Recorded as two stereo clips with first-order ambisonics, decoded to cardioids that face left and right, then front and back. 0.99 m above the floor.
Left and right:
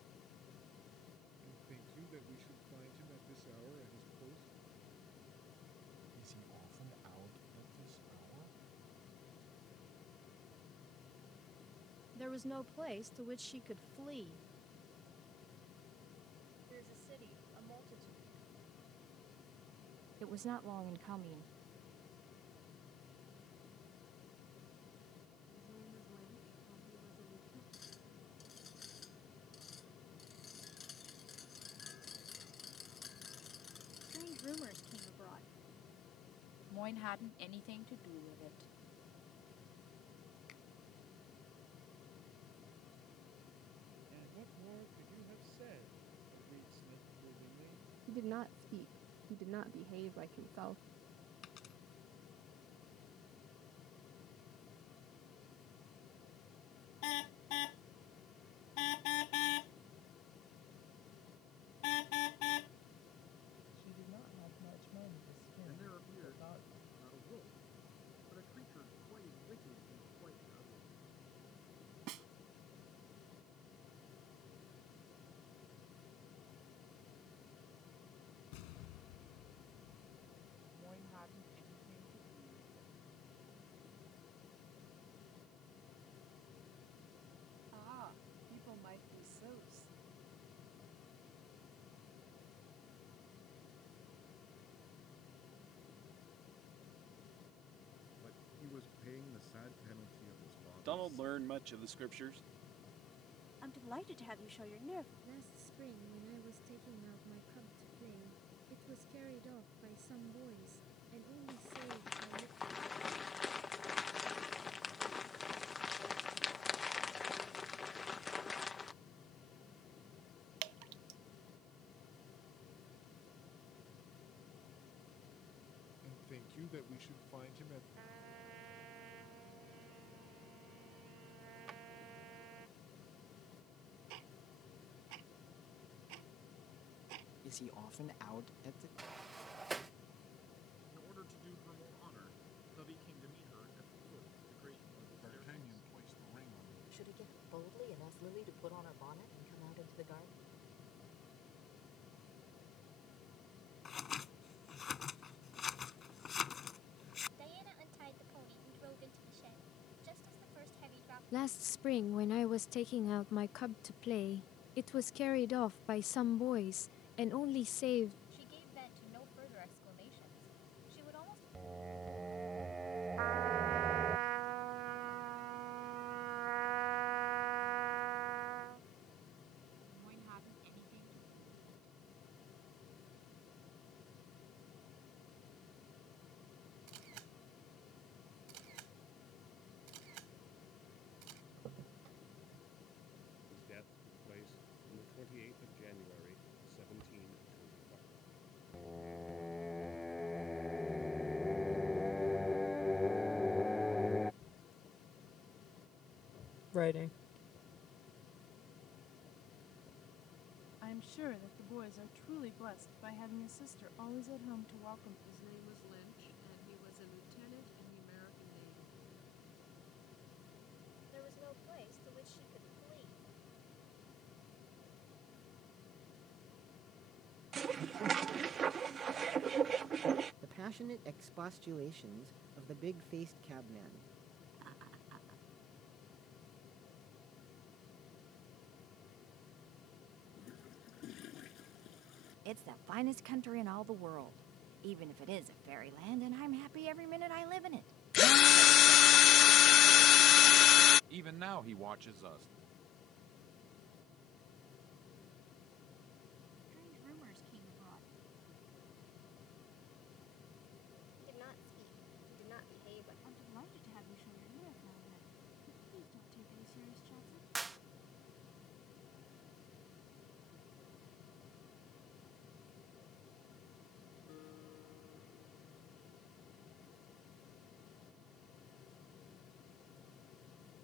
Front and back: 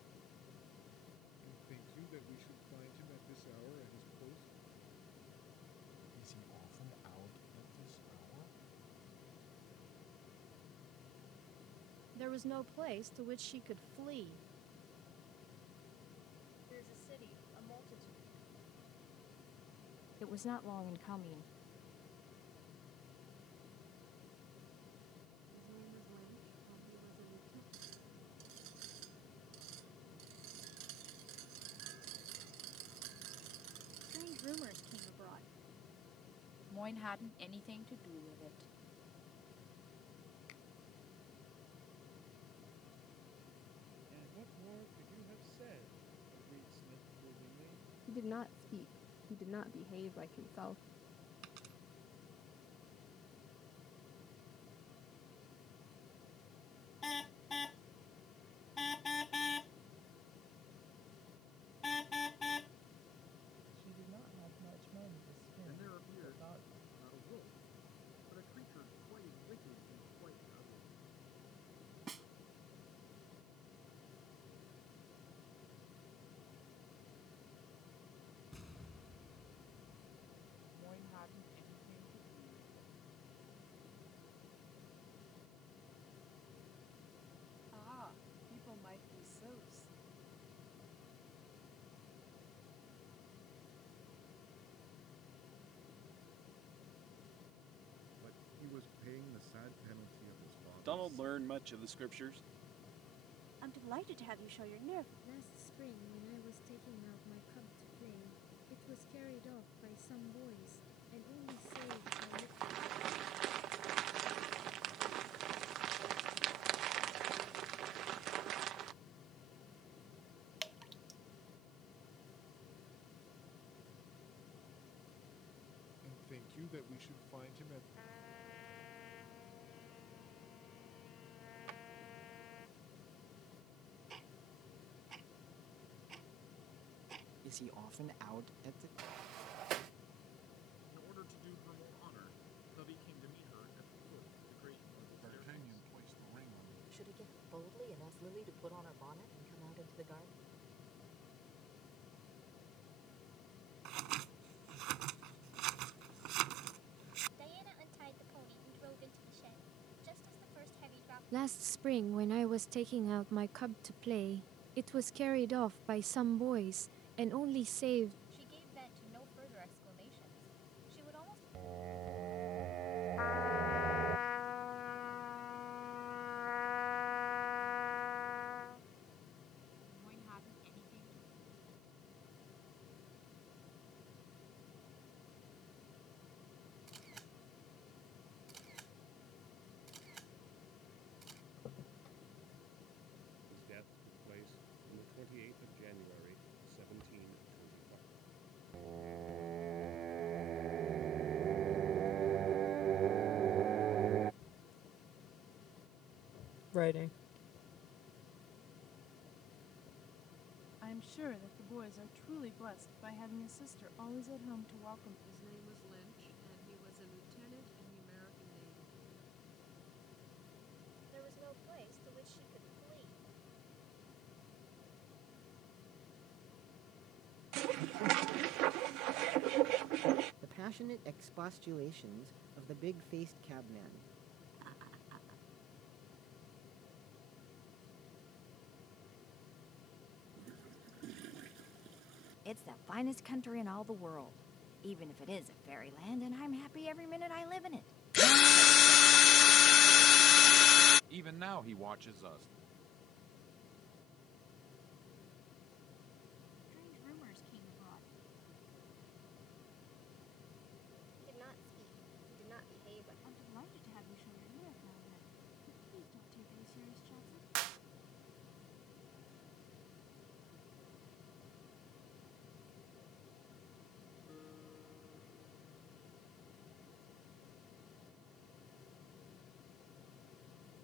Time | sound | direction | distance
1.4 | a man speaking | 20° right | ?
6.2 | a man speaking | 35° right | ?
12.2 | a woman speaking | straight behind | ?
16.7 | a woman speaking | 35° right | ?
20.2 | a woman speaking | 45° right | ?
25.5 | a woman speaking | 160° left | ?
27.7 | a clink | 160° left | ?
34.1 | a woman speaking | 150° left | ?
36.7 | a woman speaking | 70° left | ?
40.5 | a finger snap | 30° left | ?
44.1 | a man speaking | 125° right | ?
48.1 | a woman speaking | 65° right | ?
51.4 | a dropped coin | 145° left | ?
57.0 | a car horn | 75° left | ?
63.8 | a woman speaking | 120° left | ?
65.7 | a man speaking | 25° left | ?
72.1 | a snare drum | 115° right | ?
78.5 | an explosion | 85° left | ?
80.7 | a woman speaking | straight ahead | ?
87.7 | a woman speaking | 90° right | ?
98.2 | a man speaking | 160° left | ?
100.8 | a man speaking | 130° right | ?
103.6 | a woman speaking | 175° left | ?
105.2 | a woman speaking | 35° right | ?
111.5 | a rattle | 160° left | ?
120.6 | dripping | 95° right | ?
126.0 | a man speaking | 70° left | ?
128.0 | a trumpet | 50° right | ?
131.7 | a drawer | 155° right | ?
134.1 | ticking | 110° right | ?
137.4 | a man speaking | 140° left | ?
139.0 | a sliding door | 165° right | ?
140.9 | a man speaking | 5° left | ?
145.2 | a man speaking | 145° left | ?
146.9 | a woman speaking | 100° left | ?
153.8 | scissors | 155° left | ?
157.4 | a woman speaking | 140° right | ?
161.3 | a woman speaking | 130° left | ?
168.3 | a woman speaking | 100° left | ?
171.5 | singing | 160° right | ?
173.2 | a trumpet | 55° right | ?
179.9 | a woman speaking | 70° right | ?
186.9 | a camera shutter | 110° right | ?
191.5 | a crack | 50° right | ?
193.5 | a man speaking | 155° left | ?
197.0 | a cupboard door | 120° right | ?
198.7 | singing | 165° left | ?
204.4 | writing | 35° left | ?
210.8 | a woman speaking | 60° left | ?
215.2 | a woman speaking | 95° left | ?
221.1 | a woman speaking | 125° left | ?
227.5 | dishes clattering | 155° right | ?
230.4 | a man speaking | 150° right | ?
234.5 | laughter | 145° right | ?
240.4 | a toilet flushing | 140° left | ?
242.4 | a woman speaking | 80° right | ?
248.1 | a drill | 45° left | ?
251.1 | a man speaking | 130° right | ?
256.7 | a woman speaking | 25° right | ?
261.2 | a woman speaking | 105° left | ?
263.2 | a woman speaking | 45° left | ?
267.6 | a clap | 170° right | ?
274.3 | a guitar | 65° left | ?